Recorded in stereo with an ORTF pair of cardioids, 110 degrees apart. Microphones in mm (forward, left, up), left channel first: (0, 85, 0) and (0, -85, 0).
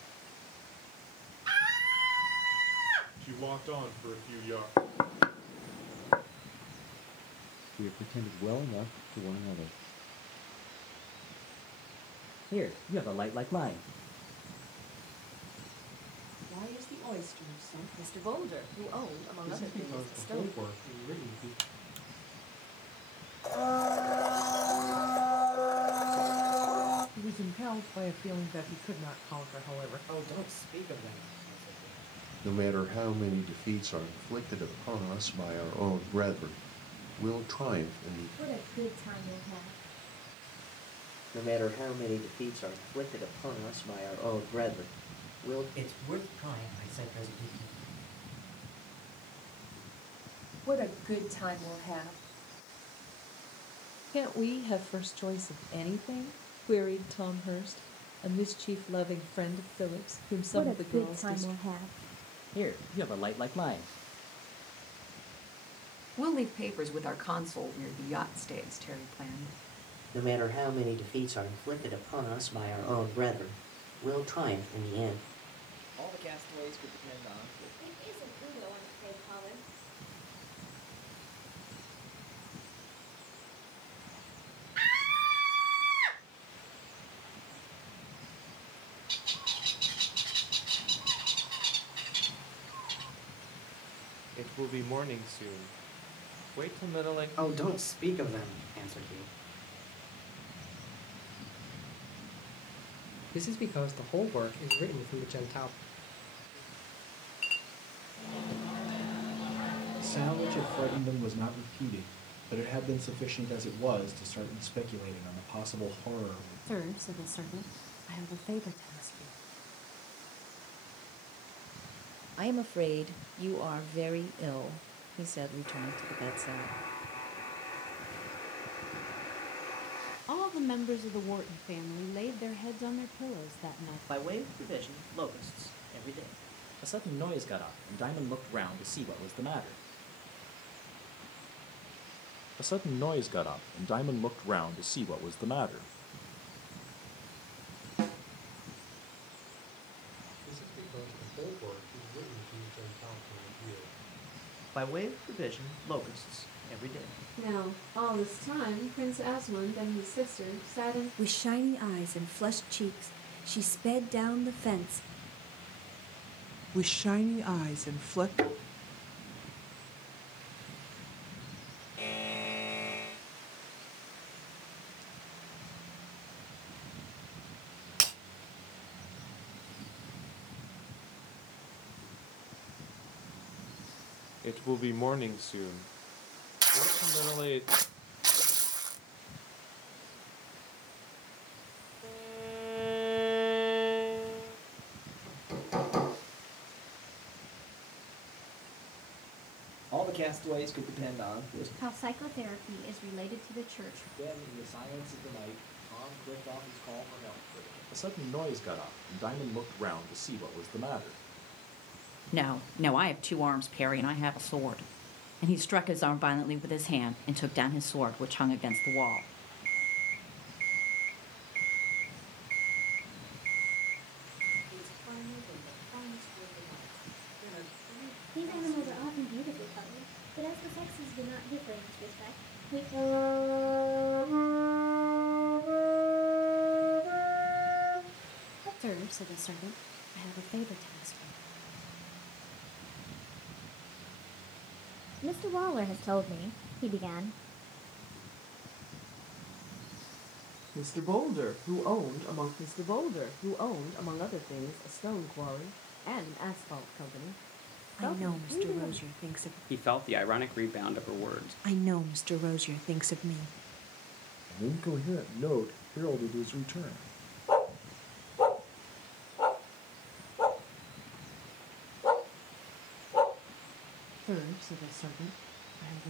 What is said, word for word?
She walked on for a few yards. We have pretended well enough to one another. Here, you have a light like mine. Why is the oyster so? Mister Boulder, who owned, among this other things, a stone. He was impelled by a feeling that he could not conquer, however. Oh, don't speak of that. No matter how many defeats are inflicted upon us by our own brethren, we'll triumph in the... What a good time we'll have. No matter how many defeats are inflicted upon us by our own brethren, we'll... It's worth trying, I said resolutely. What a good time we'll have. Can't we have first choice of anything? Queried Tom Hurst, a mischief-loving friend of Philip's, whom some of the girls... What a good time we'll have. Here, you have a light like mine. We'll leave papers with our consul near the yacht stays, Terry planned. No matter how many defeats are inflicted upon us by our own brethren, we'll triumph in the end. All the castaways could depend on. It isn't Udo, I'm afraid, Father. It will be morning soon. Wait till middling. Oh, don't speak of them, answered he. This is because the whole work is written from the Gentile. The sound which had frightened them was not repeated, but it had been sufficient as it was to start them speculating on the possible horror. Sir, said the servant, I have a favor to ask you. I am afraid you are very ill, he said, returning to the bedside. All the members of the Wharton family laid their heads on their pillows that night. By way of provision, locusts, every day. A sudden noise got up, and Diamond looked round to see what was the matter. A sudden noise got up, and Diamond looked round to see what was the matter. By way of provision, locusts, every day. Now, all this time, Prince Asmund and his sister sat in... With shiny eyes and flushed cheeks, she sped down the fence. With shiny eyes and flushed... It will be morning soon. It's a little late. All the castaways could depend on was how psychotherapy is related to the church. Then, in the silence of the night, Tom clicked off his call for help. A sudden noise got up, and Diamond looked round to see what was the matter. No, no, I have two arms, Perry, and I have a sword. And he struck his arm violently with his hand and took down his sword, which hung against the wall. These animals are often beautifully colored, but as the sexes do not differ in this respect, we... Sir, said the servant, I have a favor to ask you. Mister Waller has told me, he began. Mister Boulder, who owned, among Mister Boulder, who owned, among other things, a stone quarry and an asphalt company. I know Mister Rosier thinks of... He felt the ironic rebound of her words. I know Mister Rosier thinks of me. An incoherent note heralded his return. Sir, said the servant, I have a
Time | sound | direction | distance
1.5 | a scream | 25° right | 1.1 m
3.2 | a man speaking | 35° right | 2.5 m
4.8 | knocking | 25° left | 0.5 m
7.8 | a man speaking | 60° left | 0.6 m
12.5 | a man speaking | 15° left | 1.0 m
16.5 | a woman speaking | 60° right | 2.5 m
18.0 | a woman speaking | 30° right | 1.9 m
19.5 | a man speaking | 5° right | 2 m
21.6 | a crack | 35° right | 1.0 m
23.4 | a blender | 20° left | 0.8 m
27.2 | a woman speaking | 10° left | 0.9 m
30.1 | a man speaking | 65° right | 3 m
32.4 | a man speaking | 25° right | 1.5 m
38.4 | a woman speaking | 65° right | 2.5 m
41.3 | a man speaking | 15° left | 2 m
45.8 | a man speaking | 50° right | 4 m
50.7 | a woman speaking | 20° left | 2.5 m
54.1 | a woman speaking | 35° left | 1.2 m
60.5 | a woman speaking | 30° right | 0.6 m
62.5 | a man speaking | 25° left | 1.1 m
66.2 | a woman speaking | straight ahead | 2 m
70.1 | a man speaking | 30° right | 3 m
76.0 | a man speaking | 55° right | 2.0 m
77.8 | a woman speaking | 50° right | 4 m
84.8 | a scream | 60° right | 0.7 m
89.1 | a bird | 30° right | 3.5 m
94.4 | a man speaking | 50° right | 1.2 m
97.4 | a man speaking | 5° left | 2.5 m
103.3 | a man speaking | 55° left | 1.3 m
104.7 | a clink | 45° left | 1.5 m
108.2 | a microwave | 30° left | 0.7 m
110.0 | a man speaking | 50° right | 2.5 m
116.7 | a woman speaking | 10° left | 1.0 m
122.4 | a woman speaking | 45° right | 0.9 m
125.7 | a buzzer | 25° left | 2.5 m
130.3 | a woman speaking | 50° left | 0.7 m
134.1 | a man speaking | 35° right | 1.6 m
136.8 | a man speaking | 55° right | 1.4 m
142.6 | a man speaking | 25° left | 0.8 m
148.0 | a snare drum | 70° right | 0.7 m
150.5 | a man speaking | 30° right | 3 m
154.8 | a man speaking | 5° left | 1.0 m
157.4 | a woman speaking | 65° right | 2 m
161.2 | a woman speaking | 65° right | 1.1 m
166.7 | a woman speaking | 5° right | 0.7 m
168.4 | a thud | 60° right | 4 m
172.0 | a buzzer | 15° left | 0.6 m
178.0 | breaking glass | 55° right | 4 m
184.4 | a man speaking | 35° left | 0.9 m
186.6 | tearing paper | 25° right | 0.7 m
192.0 | a violin | 5° right | 0.6 m
195.2 | hammering | 5° right | 2.5 m
199.9 | a man speaking | 40° right | 2.5 m
201.8 | a woman speaking | 15° right | 1.8 m
204.2 | a man speaking | straight ahead | 2 m
207.9 | a man speaking | 20° right | 1.6 m
212.3 | a woman speaking | 50° left | 0.9 m
218.7 | an alarm clock | 60° right | 3.5 m
224.7 | a woman speaking | 55° right | 3.5 m
228.3 | a woman speaking | 50° right | 3.5 m
232.9 | a flute | 30° right | 2.5 m
238.8 | a woman speaking | 45° left | 1.1 m
245.2 | a woman speaking | 10° right | 0.7 m
250.8 | a woman speaking | 10° right | 1.5 m
252.6 | a woman speaking | 30° left | 0.9 m
258.0 | a woman speaking | 10° right | 0.9 m
259.7 | a man speaking | 60° left | 1.0 m
261.6 | a woman speaking | 60° right | 0.8 m
264.5 | a man speaking | 10° left | 1.1 m
267.5 | a dog barking | 25° left | 1.9 m
274.2 | a woman speaking | 65° right | 0.9 m